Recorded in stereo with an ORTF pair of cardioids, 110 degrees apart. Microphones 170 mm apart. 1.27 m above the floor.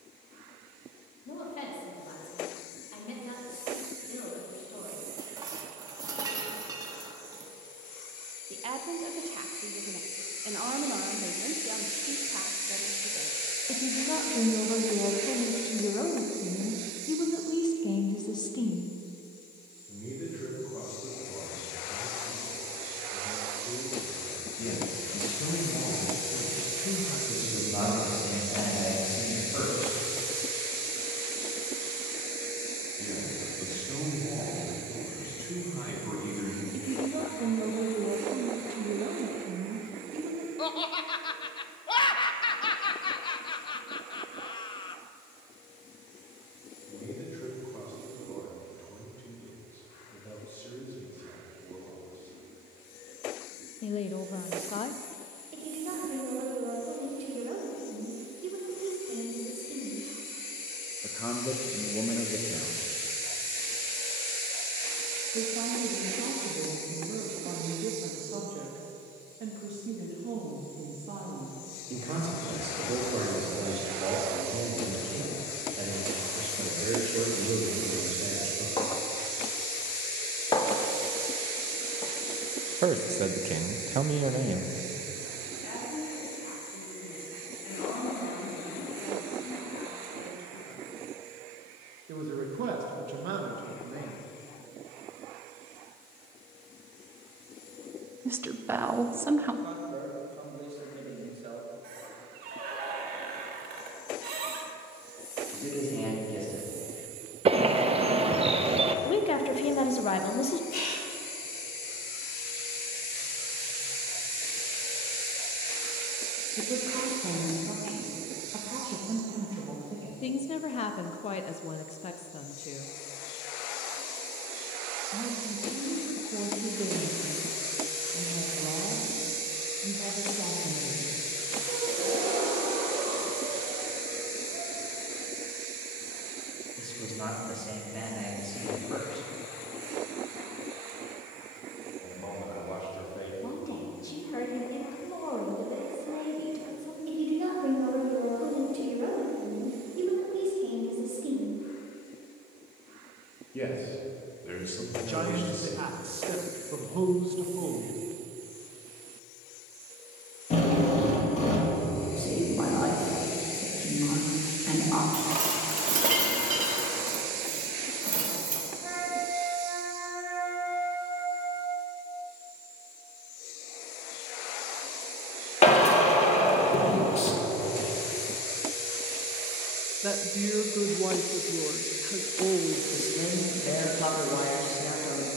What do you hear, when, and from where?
1.2 s a woman speaking: 50° left, 2.5 m
5.2 s dishes clattering: 20° right, 1.3 m
8.5 s a woman speaking: 35° right, 0.9 m
13.7 s a woman speaking: 25° left, 1.2 m
19.9 s a man speaking: 20° left, 3.5 m
24.6 s a man speaking: 60° left, 1.4 m
27.3 s a man speaking: 25° left, 3 m
33.0 s a man speaking: 15° left, 3 m
36.7 s a woman speaking: 55° right, 1.4 m
40.6 s laughter: 30° left, 0.6 m
46.9 s a man speaking: 10° left, 3.5 m
53.8 s a woman speaking: 40° left, 0.5 m
55.5 s a woman speaking: 40° right, 3.5 m
61.0 s a man speaking: 15° left, 0.8 m
65.3 s a woman speaking: 50° right, 2.0 m
71.9 s a man speaking: 40° right, 3 m
78.8 s a clink: 25° left, 0.8 m
82.8 s a man speaking: 45° right, 0.6 m
85.5 s a woman speaking: 60° left, 3 m
92.1 s a man speaking: 65° right, 1.1 m
98.2 s a woman speaking: 15° right, 0.5 m
99.6 s a man speaking: 35° right, 2 m
101.8 s a squeak: 65° right, 1.9 m
105.5 s a man speaking: 10° left, 2.5 m
107.5 s a bird: 40° right, 0.5 m
109.0 s a woman speaking: 40° left, 0.7 m
110.7 s a splash: 70° left, 3 m
116.6 s a woman speaking: 30° right, 1.9 m
120.2 s a woman speaking: 40° left, 0.6 m
125.1 s a woman speaking: 25° right, 1.6 m
131.7 s a gasp: 35° right, 3 m
136.8 s a man speaking: 5° left, 3 m
142.0 s a man speaking: 30° left, 2.5 m
143.4 s a woman speaking: 20° left, 2 m
147.1 s a woman speaking: 50° right, 3 m
153.5 s a man speaking: 15° left, 2 m
154.9 s a man speaking: 35° right, 1.1 m
160.5 s a drill: 45° left, 1.8 m
162.2 s a woman speaking: 10° left, 3 m
165.1 s dishes clattering: 50° right, 1.5 m
168.8 s a flute: 15° right, 1.1 m
175.6 s a drill: 40° left, 1.1 m
180.0 s a woman speaking: 10° right, 0.7 m
182.9 s a man speaking: 45° left, 1.6 m